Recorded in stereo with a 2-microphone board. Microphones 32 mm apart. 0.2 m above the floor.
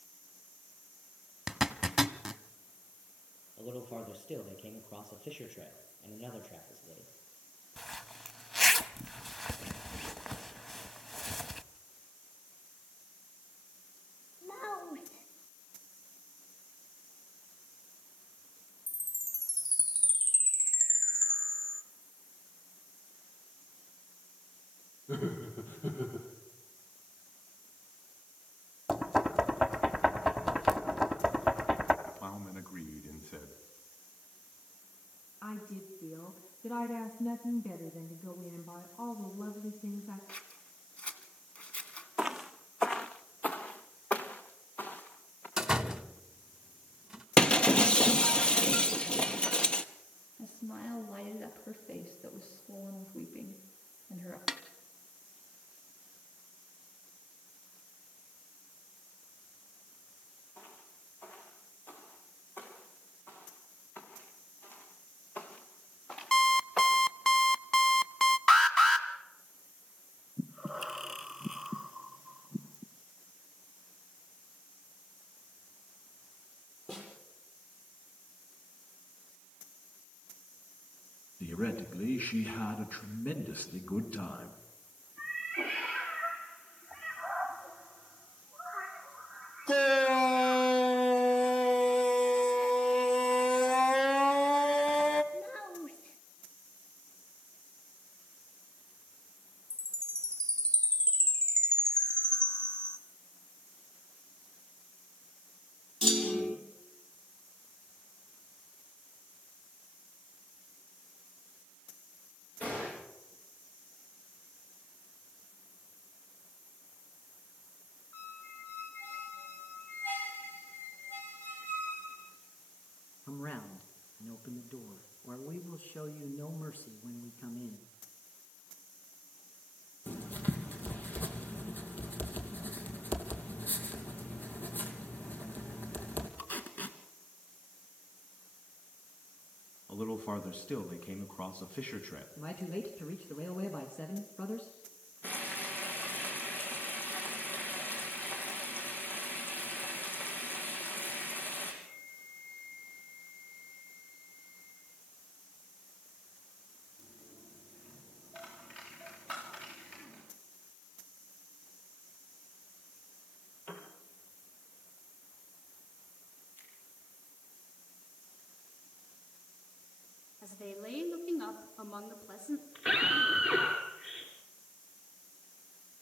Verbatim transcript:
A little farther still, they came across a fisher trail, and another trap was laid. Plowman agreed and said, I did feel that I'd ask nothing better than to go in and buy all the lovely things I... A smile lighted up her face that was swollen with weeping, and her... Theoretically, she had a tremendously good time. Come round and open the door, or we will show you no mercy when we come in. A little farther still, they came across a fisher trail. Am I too late to reach the railway by seven, brothers? As they lay looking up among the pleasant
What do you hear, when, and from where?
1.5 s a zipper: 10° right (ahead or behind), 0.7 m
3.6 s a man speaking: 10° right (ahead or behind), 5.5 m
7.8 s a zipper: 5° left (ahead or behind), 0.5 m
14.4 s a child speaking: 40° left (ahead or behind), 0.9 m
18.9 s a chime: 5° left (ahead or behind), 1.2 m
25.1 s laughter: 80° left, 6.5 m
28.9 s knocking: centre (ahead or behind), 1.1 m
32.0 s a man speaking: 40° left (ahead or behind), 1.9 m
35.4 s a woman speaking: 35° left (ahead or behind), 1.7 m
40.3 s scissors: 35° left (ahead or behind), 1.7 m
42.2 s footsteps: 10° right (ahead or behind), 0.9 m; by 45.5 s 65° left (ahead or behind), 2.5 m
45.6 s a door slam: 20° right (ahead or behind), 1.1 m
47.4 s breaking glass: 30° left (ahead or behind), 1.0 m
50.4 s a woman speaking: 40° left (ahead or behind), 3.5 m
54.5 s a snare drum: 10° right (ahead or behind), 0.9 m
60.6 s footsteps: 85° left, 9 m; by 66.9 s 10° right (ahead or behind), 1.8 m
66.3 s an alarm clock: 20° left (ahead or behind), 0.6 m
68.5 s an alarm: 15° left (ahead or behind), 1.7 m
70.4 s breathing: 5° right (ahead or behind), 0.6 m
76.9 s a snare drum: 15° left (ahead or behind), 6.5 m
81.4 s a man speaking: 50° left (ahead or behind), 2.5 m
85.2 s a cat meowing: 35° left (ahead or behind), 5.5 m
89.7 s a shout: 20° left (ahead or behind), 1.3 m
95.3 s a child speaking: 30° left (ahead or behind), 2 m
99.7 s a chime: 25° left (ahead or behind), 1.1 m
106.0 s a clunk: 10° left (ahead or behind), 2.5 m
112.6 s a gunshot: 50° left (ahead or behind), 9 m
118.1 s a squeak: 75° left (ahead or behind), 4.5 m
123.3 s a man speaking: 60° left (ahead or behind), 2 m
130.1 s writing: 65° left (ahead or behind), 2.5 m
136.4 s tape being pulled: 65° left (ahead or behind), 1.4 m
139.9 s a man speaking: 40° left (ahead or behind), 1.6 m
142.4 s a man speaking: 50° left (ahead or behind), 1.8 m
145.2 s frying: 80° left, 5.5 m
151.8 s a flute: 20° left (ahead or behind), 5 m
157.0 s a dropped coin: 30° left (ahead or behind), 8 m
163.7 s a piano: 75° left (ahead or behind), 3.5 m
166.6 s a finger snap: 80° left, 6.5 m
170.4 s a woman speaking: 25° left (ahead or behind), 2.5 m
172.8 s a scream: 10° left (ahead or behind), 2.5 m